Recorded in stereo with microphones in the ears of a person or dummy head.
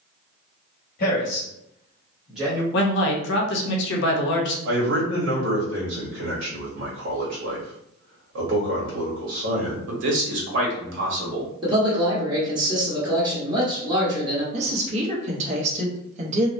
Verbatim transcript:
When light, drop this mixture by the large. I have written a number of things in connection with my college life. A book on political science. This is quite impossible. The public library consists of a collection much larger than a. Missus Peterkin tasted and did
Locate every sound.
1.0 s a man speaking: 55° left (ahead or behind), 1.0 m; by 2.6 s 5° right (ahead or behind), 1.3 m
2.7 s a man speaking: 70° left (ahead or behind), 0.7 m
4.7 s a man speaking: 70° right (ahead or behind), 1.0 m
9.9 s a man speaking: 70° right (ahead or behind), 1.2 m
11.6 s a man speaking: 25° right (ahead or behind), 1.1 m
14.5 s a woman speaking: 40° right (ahead or behind), 0.8 m